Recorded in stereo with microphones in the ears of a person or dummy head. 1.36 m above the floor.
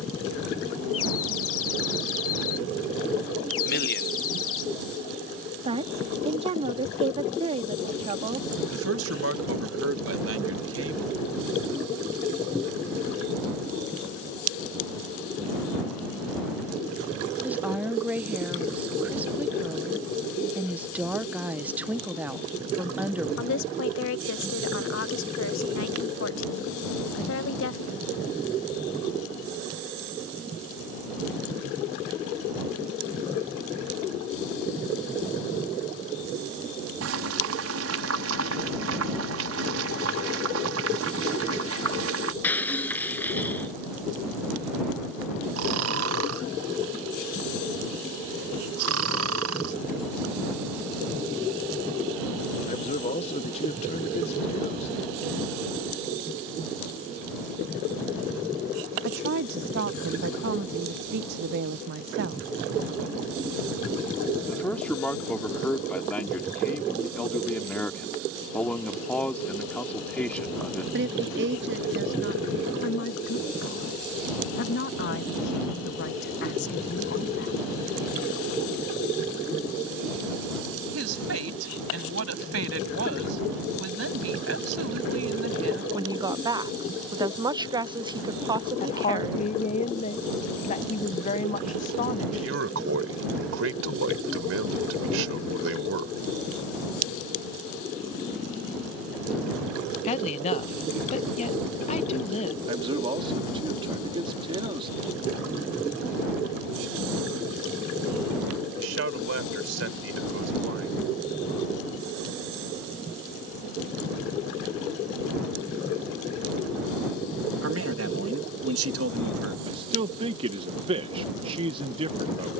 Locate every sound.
0.9 s a bird: 85° left
3.6 s a man speaking: 65° left (ahead or behind)
5.7 s a woman speaking: 35° right (ahead or behind)
8.7 s a man speaking: 75° right (ahead or behind)
17.4 s a woman speaking: 10° right (ahead or behind)
23.4 s a woman speaking: 65° left (ahead or behind)
37.0 s boiling: 80° right
42.4 s breaking glass: 10° left (ahead or behind)
45.6 s snoring: 85° right
52.6 s a man speaking: 35° left (ahead or behind)
59.0 s a woman speaking: 60° right (ahead or behind)
64.5 s a man speaking: 10° left (ahead or behind)
70.9 s a woman speaking: 55° right (ahead or behind)
72.8 s a woman speaking: 60° left (ahead or behind)
80.9 s a woman speaking: 80° right
85.9 s a woman speaking: 25° right (ahead or behind)
88.8 s a woman speaking: 35° left (ahead or behind)
92.3 s a man speaking: 85° right
100.0 s a woman speaking: 40° left (ahead or behind)
102.7 s a man speaking: 30° right (ahead or behind)
108.8 s a man speaking: 75° right (ahead or behind)
117.6 s a man speaking: 85° right
119.7 s a man speaking: 35° right (ahead or behind)